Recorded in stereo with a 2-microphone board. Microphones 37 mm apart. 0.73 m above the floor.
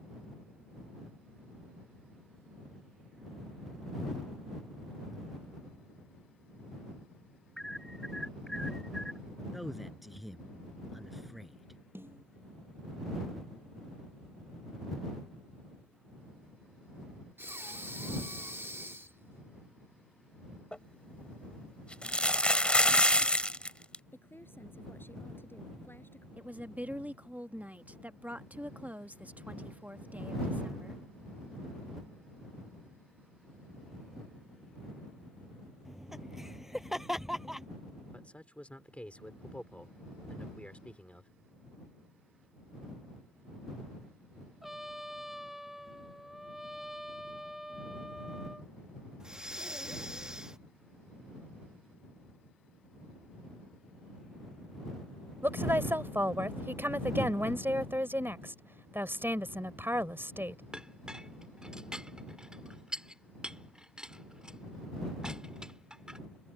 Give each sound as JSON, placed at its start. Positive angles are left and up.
{"t": 7.6, "sound": "an alarm", "side_deg": 15}
{"t": 9.5, "sound": "a man speaking", "side_deg": 0}
{"t": 11.9, "sound": "a snare drum", "side_deg": -80}
{"t": 17.4, "sound": "breathing", "side_deg": -85}
{"t": 20.7, "sound": "crumpling", "side_deg": 30}
{"t": 24.1, "sound": "a woman speaking", "side_deg": 70}
{"t": 26.4, "sound": "a woman speaking", "side_deg": -45}
{"t": 35.9, "sound": "laughter", "side_deg": -10}
{"t": 38.1, "sound": "a man speaking", "side_deg": 35}
{"t": 44.6, "sound": "a trumpet", "side_deg": -5}
{"t": 49.2, "sound": "breathing", "side_deg": -20}
{"t": 55.4, "sound": "a woman speaking", "side_deg": -75}
{"t": 60.7, "sound": "a clink", "side_deg": -20}